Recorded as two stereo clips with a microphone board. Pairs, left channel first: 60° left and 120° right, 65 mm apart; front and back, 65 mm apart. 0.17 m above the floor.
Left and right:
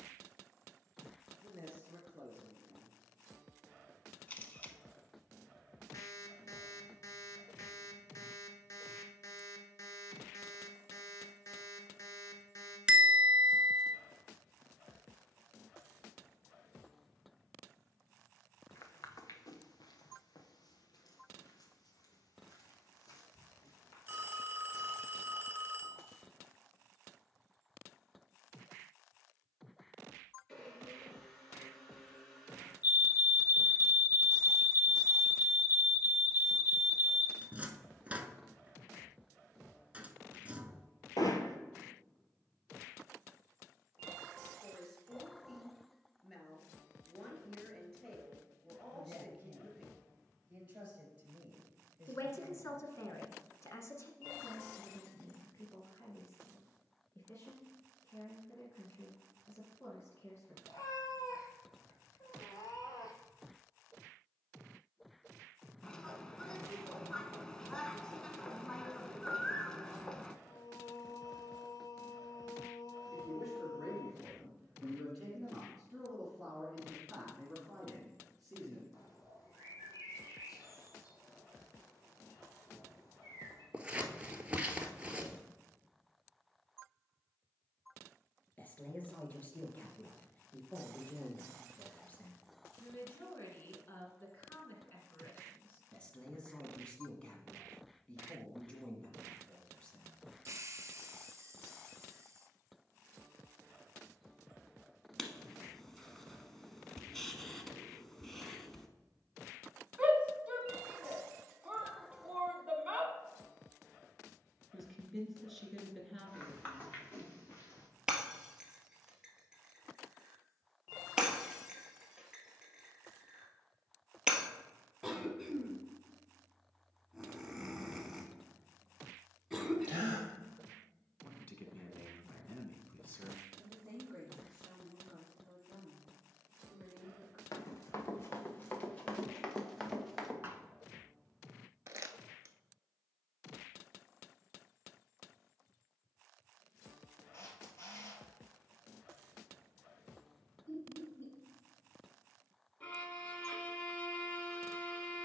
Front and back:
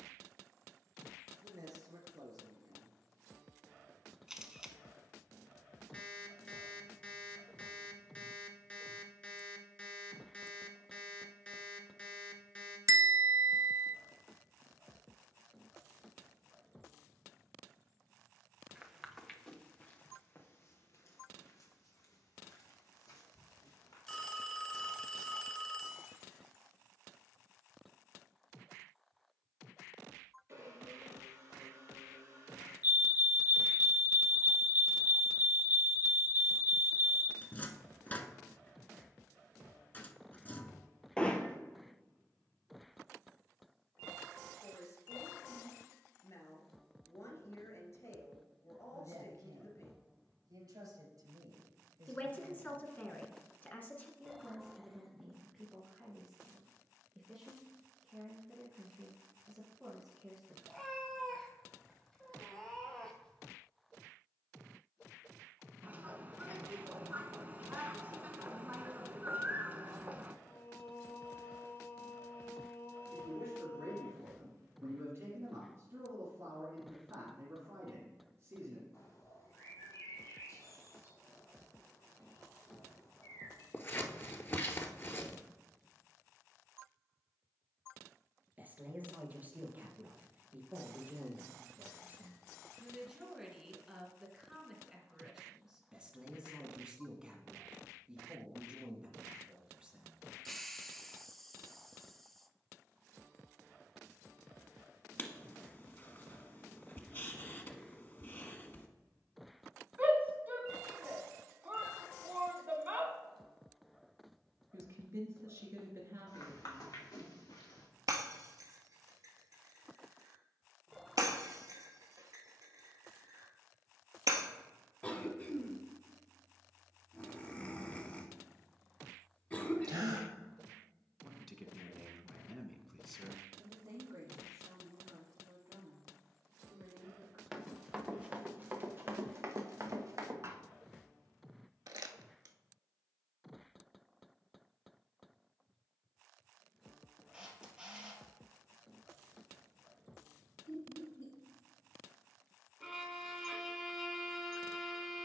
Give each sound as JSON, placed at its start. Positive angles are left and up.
{"t": 1.4, "sound": "a man speaking", "azimuth_deg": -170, "distance_m": 2.5}
{"t": 4.3, "sound": "a camera shutter", "azimuth_deg": 105, "distance_m": 0.6}
{"t": 5.9, "sound": "an alarm clock", "azimuth_deg": 70, "distance_m": 1.2}
{"t": 12.9, "sound": "a bell", "azimuth_deg": 165, "distance_m": 0.5}
{"t": 18.7, "sound": "footsteps", "azimuth_deg": 105, "distance_m": 1.1}
{"t": 24.1, "sound": "a phone ringing", "azimuth_deg": -75, "distance_m": 1.0}
{"t": 30.5, "sound": "a blender", "azimuth_deg": 140, "distance_m": 3.5}
{"t": 32.8, "sound": "a fire alarm", "azimuth_deg": -155, "distance_m": 2.0}
{"t": 37.4, "sound": "a cupboard door", "azimuth_deg": -60, "distance_m": 0.6}
{"t": 41.2, "sound": "hammering", "azimuth_deg": 75, "distance_m": 1.0}
{"t": 44.6, "sound": "a woman speaking", "azimuth_deg": -25, "distance_m": 2.5}
{"t": 48.9, "sound": "a man speaking", "azimuth_deg": 175, "distance_m": 3.5}
{"t": 52.1, "sound": "a man speaking", "azimuth_deg": 55, "distance_m": 1.5}
{"t": 54.2, "sound": "a woman speaking", "azimuth_deg": 100, "distance_m": 2.0}
{"t": 60.7, "sound": "a cat meowing", "azimuth_deg": 80, "distance_m": 1.5}
{"t": 65.8, "sound": "a bird", "azimuth_deg": 135, "distance_m": 0.5}
{"t": 70.5, "sound": "singing", "azimuth_deg": 50, "distance_m": 0.7}
{"t": 73.1, "sound": "a man speaking", "azimuth_deg": 150, "distance_m": 2.5}
{"t": 78.9, "sound": "a bird", "azimuth_deg": 35, "distance_m": 2.5}
{"t": 83.7, "sound": "scissors", "azimuth_deg": -50, "distance_m": 0.9}
{"t": 88.6, "sound": "a man speaking", "azimuth_deg": 120, "distance_m": 2.0}
{"t": 92.8, "sound": "a woman speaking", "azimuth_deg": 100, "distance_m": 2.0}
{"t": 95.9, "sound": "a man speaking", "azimuth_deg": 115, "distance_m": 1.8}
{"t": 100.5, "sound": "a hiss", "azimuth_deg": -85, "distance_m": 0.5}
{"t": 105.2, "sound": "writing", "azimuth_deg": -25, "distance_m": 0.8}
{"t": 110.0, "sound": "a shout", "azimuth_deg": -165, "distance_m": 1.3}
{"t": 114.7, "sound": "a woman speaking", "azimuth_deg": 150, "distance_m": 1.8}
{"t": 116.3, "sound": "footsteps", "azimuth_deg": -10, "distance_m": 3.5}
{"t": 118.1, "sound": "breaking glass", "azimuth_deg": 160, "distance_m": 1.2}
{"t": 125.0, "sound": "a cough", "azimuth_deg": -40, "distance_m": 1.3}
{"t": 129.8, "sound": "a gasp", "azimuth_deg": 170, "distance_m": 3.0}
{"t": 131.2, "sound": "a man speaking", "azimuth_deg": 85, "distance_m": 1.2}
{"t": 133.6, "sound": "a woman speaking", "azimuth_deg": 155, "distance_m": 2.5}
{"t": 137.5, "sound": "running footsteps", "azimuth_deg": 95, "distance_m": 1.4}
{"t": 140.4, "sound": "a thud", "azimuth_deg": -170, "distance_m": 1.0}
{"t": 141.9, "sound": "crumpling", "azimuth_deg": -160, "distance_m": 0.6}
{"t": 147.3, "sound": "a camera shutter", "azimuth_deg": 105, "distance_m": 2.0}
{"t": 150.7, "sound": "laughter", "azimuth_deg": 25, "distance_m": 2.0}
{"t": 152.8, "sound": "a violin", "azimuth_deg": 100, "distance_m": 0.9}